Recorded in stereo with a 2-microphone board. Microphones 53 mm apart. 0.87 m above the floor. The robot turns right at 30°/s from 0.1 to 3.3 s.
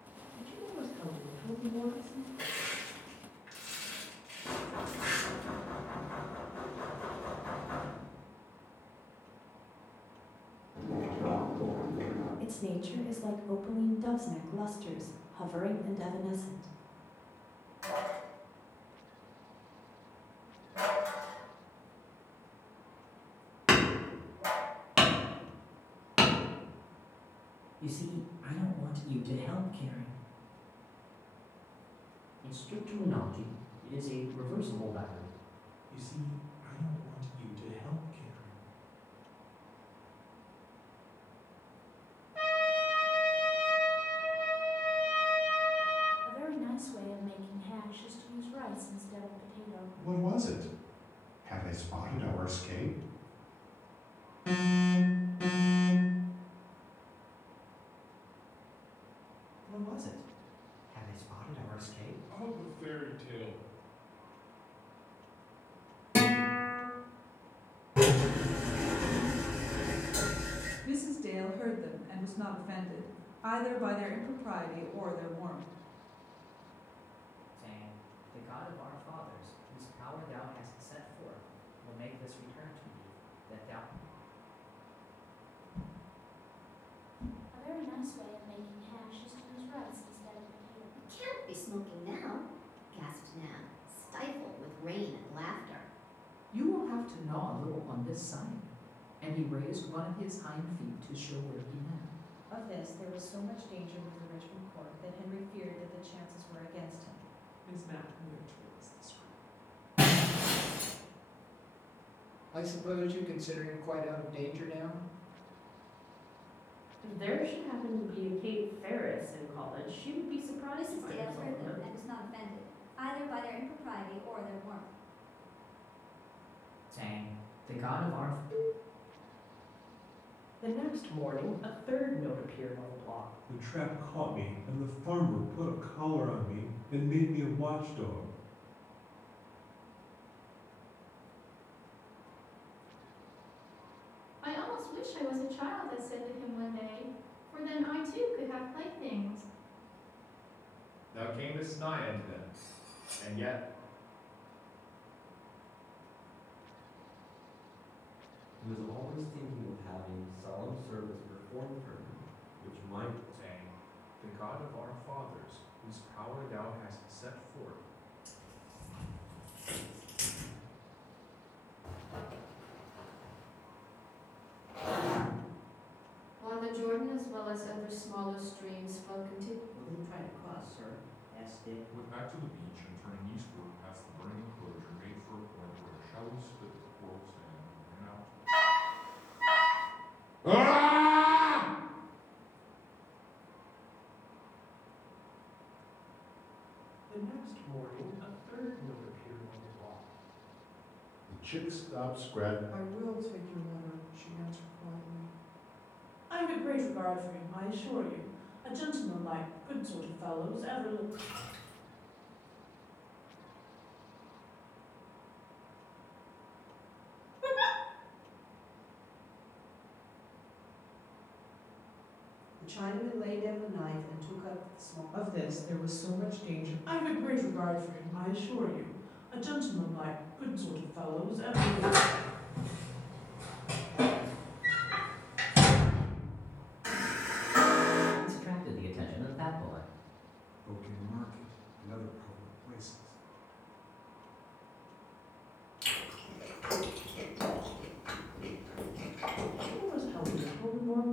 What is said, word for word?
Did you know what's called Toby Morrison? Its nature is like opaline dove's neck lusters, hovering and evanescent. You see, I don't want you to help Karen. In strict terminology, it is a reversible battery. You see, I don't want you to help Karen. A very nice way of making hash is to use rice instead of potato. What was it? Have they spotted our escape? What was it? Have they spotted our escape? Oh, the fairy tale. Missus Dale heard them and was not offended, either by their impropriety or their warmth. Saying, the God of our fathers, whose power thou hast set forth, will make this return to thee, that thou... A very nice way of making hash is to use rice instead of potato. You can't be smoking now, gasped Nan, stifled with rain and laughter. You will have to gnaw a little on this side. And he raised one of his hind feet to show where he had. Of this, there was so much danger with the Richmond court that Henry feared that the chances were against him. Miss Matt moved towards the screen. I suppose you consider him quite out of danger now? If there should happen to be a Kate Ferris in college, she would be surprised Missus Dale heard them and was not offended, either by their impropriety or their warmth. Saying, the God of our... The next morning, a third note appeared on the block. The trap caught me, and the farmer put a collar on me and made me a watchdog. I almost wish I was a child that said to him one day, for then I too could have playthings. Thou camest nigh unto them, and yet he was always thinking of having solemn service performed for him, which might say, the God of our fathers, whose power thou hast set forth. While the Jordan, as well as other smaller streams, flowed continually. What are you trying to cross, sir? asked Dick. Went back to the beach and turning eastward past the burning enclosure, made for a point where a shallow spit of coral sand ran out. Ah! The next morning, a third note appeared on the block. The chick stopped scratching. I will take your letter, she answered quietly. I have a great regard for him, I assure you. A gentleman-like, good sort of fellow who's ever looked... The Chinaman laid down the knife and took up the small... Of this, there was so much danger. I have a great regard for him, I assure you. A gentleman-like, good sort of fellow who's ever looked...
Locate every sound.
0.4 s a woman speaking: 35° right, 0.9 m; by 2.3 s 20° left, 0.9 m
2.4 s crushing: 30° left (ahead or behind), 1.3 m; by 5.5 s 5° left (ahead or behind), 1.3 m
4.5 s knocking: 30° left (ahead or behind), 0.6 m
10.8 s boiling: 50° right (ahead or behind), 1.2 m
12.4 s a woman speaking: centre (ahead or behind), 0.6 m
17.8 s dishes clattering: 85° right, 0.8 m
23.7 s hammering: 10° right (ahead or behind), 0.7 m
27.8 s a man speaking: 55° right (ahead or behind), 1.5 m
32.4 s a man speaking: 20° right (ahead or behind), 0.9 m
35.9 s a man speaking: 5° left (ahead or behind), 1.2 m
42.4 s a trumpet: 20° right (ahead or behind), 0.8 m
46.2 s a woman speaking: 45° left (ahead or behind), 0.6 m
50.0 s a man speaking: 70° right (ahead or behind), 0.8 m
54.5 s an alarm: 20° left (ahead or behind), 0.6 m
59.6 s a man speaking: 25° right (ahead or behind), 1.8 m
62.3 s a man speaking: centre (ahead or behind), 1.0 m
66.2 s a guitar: 45° right (ahead or behind), 0.8 m
68.0 s a drill: 25° right (ahead or behind), 1.7 m
70.8 s a woman speaking: 45° right (ahead or behind), 0.5 m
77.6 s a man speaking: 40° left (ahead or behind), 0.6 m
83.9 s a whoosh: 15° right (ahead or behind), 1.5 m
87.5 s a woman speaking: 20° right (ahead or behind), 1.5 m
91.0 s a woman speaking: 40° right (ahead or behind), 0.7 m
96.5 s a woman speaking: 25° right (ahead or behind), 0.8 m
102.5 s a woman speaking: 25° right (ahead or behind), 0.6 m
107.7 s a woman speaking: 5° left (ahead or behind), 0.9 m
110.0 s breaking glass: 40° right (ahead or behind), 1.4 m
112.5 s a man speaking: centre (ahead or behind), 0.6 m
117.0 s a woman speaking: 25° right (ahead or behind), 0.8 m
120.8 s a woman speaking: 20° right (ahead or behind), 0.7 m
126.9 s a man speaking: 65° right (ahead or behind), 0.8 m
128.5 s a cowbell: 20° left (ahead or behind), 1.4 m
130.6 s a woman speaking: 25° left (ahead or behind), 0.6 m
133.5 s a man speaking: 50° right (ahead or behind), 0.8 m
144.4 s a woman speaking: 45° right (ahead or behind), 1.2 m
151.1 s a man speaking: 40° left (ahead or behind), 1.3 m
152.5 s cutlery clinking: 70° right (ahead or behind), 1.0 m
158.6 s a man speaking: 20° right (ahead or behind), 1.7 m
163.3 s a man speaking: 5° right (ahead or behind), 1.4 m
168.2 s tearing paper: 30° right (ahead or behind), 1.3 m
171.8 s a zipper: 10° left (ahead or behind), 0.9 m
176.4 s a woman speaking: 50° right (ahead or behind), 1.6 m
179.7 s a man speaking: 60° right (ahead or behind), 1.2 m
181.9 s a man speaking: 15° right (ahead or behind), 1.5 m
188.5 s an alarm: 30° right (ahead or behind), 1.4 m
190.4 s a scream: 10° right (ahead or behind), 1.5 m
197.1 s a woman speaking: 25° right (ahead or behind), 1.4 m
201.3 s a man speaking: 50° right (ahead or behind), 0.9 m
202.7 s a woman speaking: 5° right (ahead or behind), 1.4 m
206.3 s a woman speaking: 45° right (ahead or behind), 1.3 m
211.1 s a splash: 35° right (ahead or behind), 1.3 m
217.4 s a giggle: 25° left (ahead or behind), 1.2 m
222.6 s a woman speaking: 30° right (ahead or behind), 0.9 m
225.1 s a woman speaking: 65° right (ahead or behind), 0.8 m
226.9 s a woman speaking: 20° right (ahead or behind), 1.0 m
231.5 s a dog barking: 50° right (ahead or behind), 1.2 m
236.8 s a chime: 50° right (ahead or behind), 1.4 m
238.2 s a man speaking: 60° right (ahead or behind), 1.4 m
240.6 s a man speaking: 55° right (ahead or behind), 1.5 m
245.8 s chewing: 15° left (ahead or behind), 0.9 m
249.5 s a woman speaking: 15° left (ahead or behind), 1.3 m